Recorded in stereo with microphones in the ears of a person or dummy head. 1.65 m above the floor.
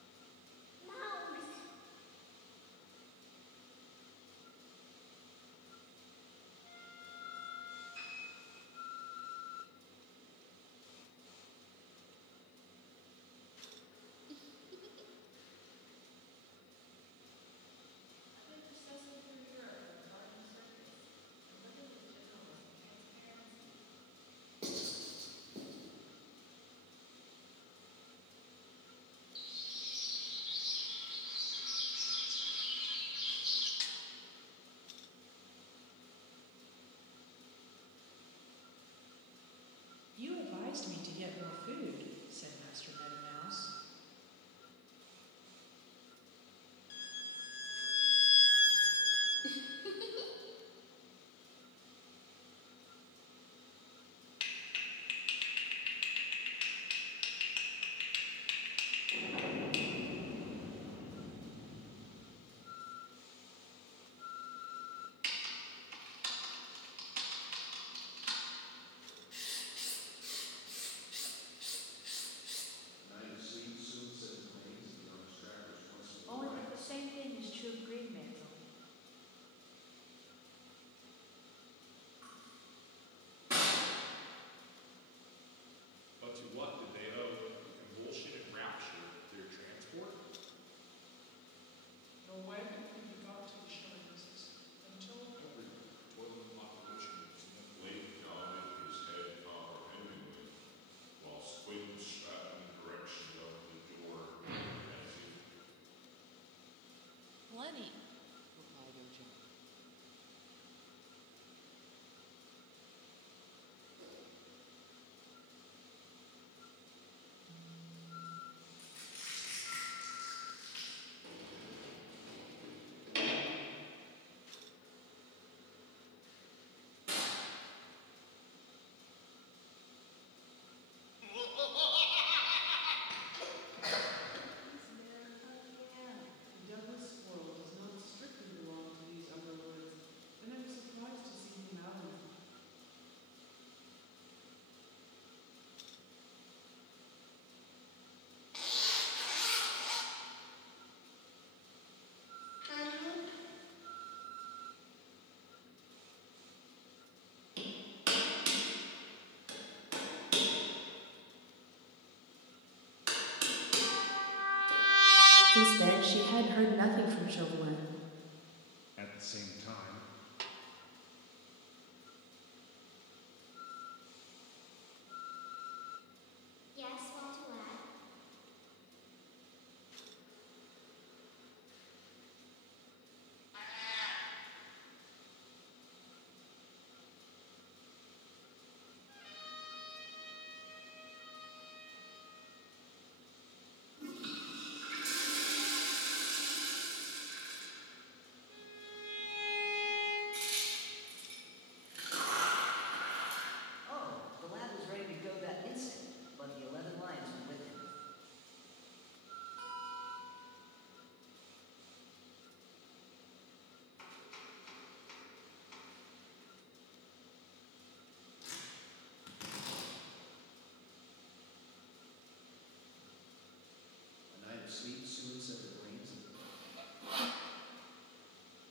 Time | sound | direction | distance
0.8 | a child speaking | 5° left (ahead or behind) | 1.1 m
6.6 | a flute | 15° left (ahead or behind) | 3 m
8.0 | a piano | 75° right (ahead or behind) | 3 m
14.3 | a giggle | 30° right (ahead or behind) | 0.6 m
18.4 | a woman speaking | 80° right | 2.5 m
24.6 | writing | 35° right (ahead or behind) | 2 m
29.4 | a bird | 5° right (ahead or behind) | 1.8 m
33.8 | a snare drum | 50° left (ahead or behind) | 0.9 m
40.2 | a woman speaking | 45° right (ahead or behind) | 1.2 m
46.9 | a violin | 55° left (ahead or behind) | 1.2 m
49.4 | a giggle | 15° left (ahead or behind) | 1.3 m
54.4 | a clap | 30° left (ahead or behind) | 0.7 m
59.1 | an explosion | 15° right (ahead or behind) | 1.2 m
65.2 | typing on a keyboard | 45° right (ahead or behind) | 0.7 m
69.3 | writing | centre (ahead or behind) | 1.4 m
73.0 | a man speaking | 25° left (ahead or behind) | 1.4 m
76.3 | a woman speaking | 5° left (ahead or behind) | 1.1 m
82.2 | crushing | 15° right (ahead or behind) | 2 m
86.2 | a man speaking | 65° right (ahead or behind) | 1.4 m
92.2 | a woman speaking | centre (ahead or behind) | 3.5 m
95.4 | a man speaking | 35° left (ahead or behind) | 1.5 m
97.8 | a man speaking | 70° right (ahead or behind) | 3 m
104.4 | a whoosh | 55° right (ahead or behind) | 1.0 m
107.5 | a woman speaking | 30° right (ahead or behind) | 0.5 m
114.0 | a whoosh | 55° right (ahead or behind) | 1.5 m
117.3 | a phone buzzing | 75° right (ahead or behind) | 1.2 m
118.8 | crushing | 15° left (ahead or behind) | 3 m
121.2 | a sliding door | 60° right (ahead or behind) | 1.7 m
127.1 | crushing | 50° right (ahead or behind) | 2 m
131.2 | laughter | 85° left | 1.0 m
133.1 | a sneeze | 15° left (ahead or behind) | 3 m
134.7 | a woman speaking | 75° left (ahead or behind) | 1.1 m
136.5 | a woman speaking | 45° right (ahead or behind) | 0.9 m
148.5 | a zipper | 5° left (ahead or behind) | 1.1 m
152.6 | a child speaking | 55° left (ahead or behind) | 1.2 m
157.6 | hammering | 80° right | 1.3 m
163.8 | a trumpet | 25° right (ahead or behind) | 1.0 m
165.5 | a woman speaking | 75° right (ahead or behind) | 0.9 m
169.0 | a man speaking | 50° left (ahead or behind) | 0.5 m
170.4 | a snare drum | 55° right (ahead or behind) | 0.5 m
176.8 | a woman speaking | 45° left (ahead or behind) | 1.9 m
183.5 | a cat meowing | 25° left (ahead or behind) | 1.8 m
189.1 | a trumpet | centre (ahead or behind) | 1.7 m
194.0 | a toilet flushing | 65° right (ahead or behind) | 0.8 m
198.5 | a violin | 65° right (ahead or behind) | 2.5 m
200.3 | a crack | 60° right (ahead or behind) | 1.1 m
203.8 | a man speaking | centre (ahead or behind) | 1.4 m
209.6 | a guitar | 65° right (ahead or behind) | 1.5 m
214.0 | chopping | 5° left (ahead or behind) | 3 m
218.4 | tearing paper | 70° left (ahead or behind) | 1.4 m
224.3 | a man speaking | 45° right (ahead or behind) | 1.2 m
226.3 | sawing | 30° right (ahead or behind) | 0.5 m